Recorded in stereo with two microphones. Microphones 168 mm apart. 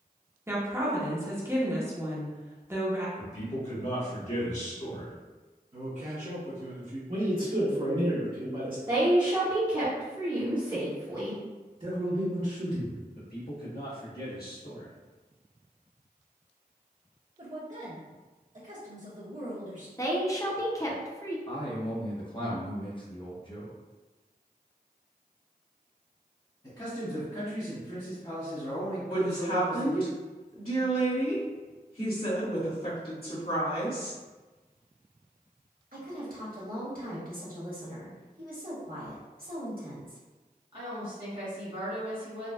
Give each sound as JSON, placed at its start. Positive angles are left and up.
{"t": 0.5, "sound": "a woman speaking", "side_deg": -15, "distance_m": 0.9}
{"t": 3.2, "sound": "a man speaking", "side_deg": 45, "distance_m": 1.5}
{"t": 5.7, "sound": "a man speaking", "side_deg": -50, "distance_m": 1.3}
{"t": 7.1, "sound": "a man speaking", "side_deg": -65, "distance_m": 1.8}
{"t": 8.9, "sound": "a woman speaking", "side_deg": -25, "distance_m": 0.8}
{"t": 11.8, "sound": "a man speaking", "side_deg": -50, "distance_m": 1.2}
{"t": 13.2, "sound": "a man speaking", "side_deg": 80, "distance_m": 1.3}
{"t": 17.4, "sound": "a woman speaking", "side_deg": -50, "distance_m": 1.4}
{"t": 20.0, "sound": "a woman speaking", "side_deg": 20, "distance_m": 0.6}
{"t": 21.5, "sound": "a man speaking", "side_deg": 30, "distance_m": 0.8}
{"t": 26.6, "sound": "a man speaking", "side_deg": 35, "distance_m": 1.4}
{"t": 29.1, "sound": "a woman speaking", "side_deg": 65, "distance_m": 2.0}
{"t": 35.9, "sound": "a woman speaking", "side_deg": -65, "distance_m": 1.5}
{"t": 40.7, "sound": "a woman speaking", "side_deg": -35, "distance_m": 1.4}